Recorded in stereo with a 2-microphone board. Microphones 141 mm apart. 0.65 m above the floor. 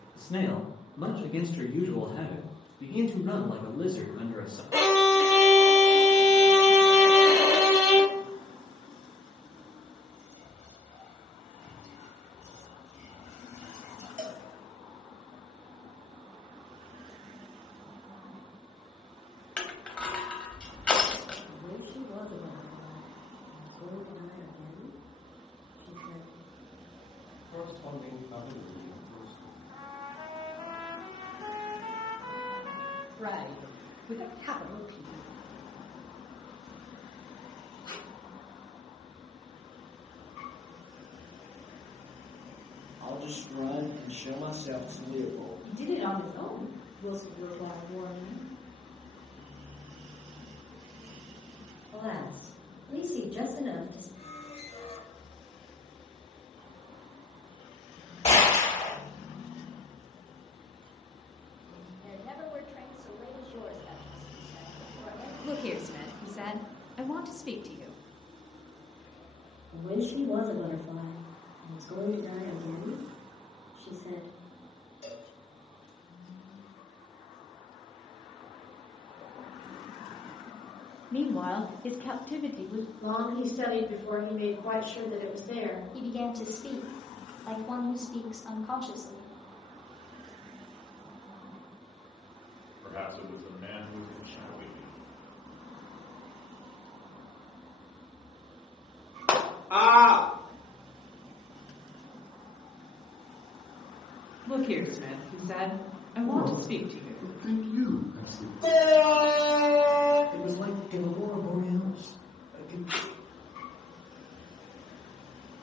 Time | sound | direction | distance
0.1 | a man speaking | 35° left (ahead or behind) | 0.8 m
4.7 | a violin | 20° right (ahead or behind) | 0.9 m
10.0 | whispering | 55° left (ahead or behind) | 1.4 m
14.2 | a cowbell | 70° right (ahead or behind) | 0.6 m
19.6 | crushing | 5° left (ahead or behind) | 0.8 m
21.5 | a woman speaking | 15° right (ahead or behind) | 0.6 m
27.5 | a man speaking | 50° left (ahead or behind) | 1.4 m
29.7 | a trumpet | 35° right (ahead or behind) | 0.6 m
33.2 | a man speaking | 30° right (ahead or behind) | 0.5 m
37.8 | tape being pulled | 30° left (ahead or behind) | 1.0 m
43.0 | a man speaking | 50° right (ahead or behind) | 0.8 m
45.6 | a woman speaking | 55° left (ahead or behind) | 1.2 m
51.9 | a woman speaking | 15° right (ahead or behind) | 1.4 m
54.1 | a squeak | 45° left (ahead or behind) | 0.5 m
58.2 | a gunshot | 50° left (ahead or behind) | 2 m
62.0 | a woman speaking | centre (ahead or behind) | 0.9 m
65.4 | a woman speaking | 5° right (ahead or behind) | 0.5 m
69.7 | a woman speaking | 50° right (ahead or behind) | 1.1 m
75.0 | a cowbell | 75° left (ahead or behind) | 1.6 m
81.1 | a woman speaking | 10° left (ahead or behind) | 0.5 m
83.0 | a woman speaking | 75° left (ahead or behind) | 1.9 m
85.9 | a woman speaking | 5° left (ahead or behind) | 0.8 m
92.8 | a man speaking | 15° right (ahead or behind) | 1.0 m
99.3 | a scream | 10° right (ahead or behind) | 1.1 m
104.5 | a woman speaking | 5° right (ahead or behind) | 0.7 m
106.2 | a man speaking | 15° right (ahead or behind) | 1.4 m
108.6 | a shout | 35° left (ahead or behind) | 1.8 m
110.3 | a man speaking | 70° left (ahead or behind) | 2 m
112.9 | tape being pulled | 10° right (ahead or behind) | 0.9 m